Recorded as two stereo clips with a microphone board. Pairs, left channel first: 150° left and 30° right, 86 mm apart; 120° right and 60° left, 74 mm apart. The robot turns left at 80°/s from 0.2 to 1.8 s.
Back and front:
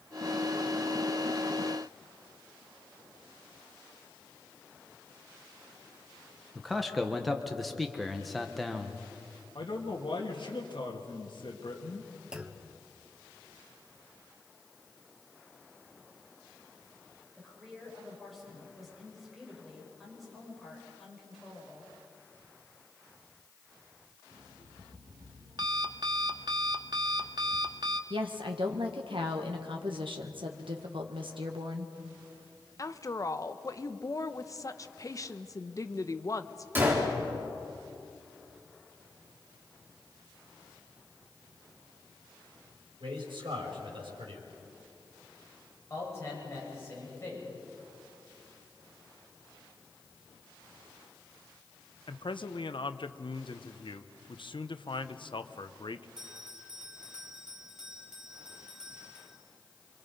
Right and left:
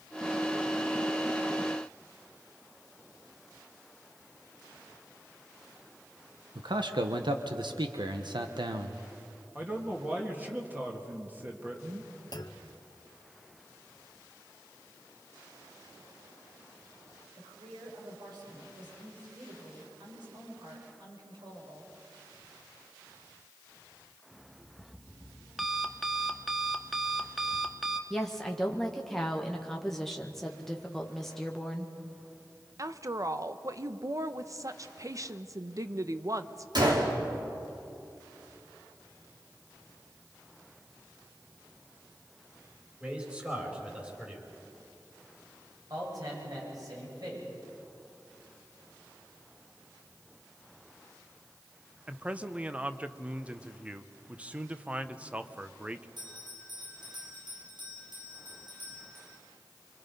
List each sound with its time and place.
6.5 s a man speaking: 60° left, 1.2 m
9.6 s a man speaking: 125° left, 2 m
12.3 s a clunk: 110° right, 1.0 m
17.4 s a woman speaking: 60° left, 7 m
24.3 s an alarm clock: 30° right, 1.1 m
28.1 s a woman speaking: 35° right, 1.7 m
32.8 s a woman speaking: 105° left, 0.9 m
36.8 s a gunshot: 40° left, 4 m
43.0 s a man speaking: 15° right, 5.5 m
45.9 s a man speaking: 95° left, 8.5 m
52.1 s a man speaking: 135° left, 0.9 m
56.2 s a bell: 55° left, 4.5 m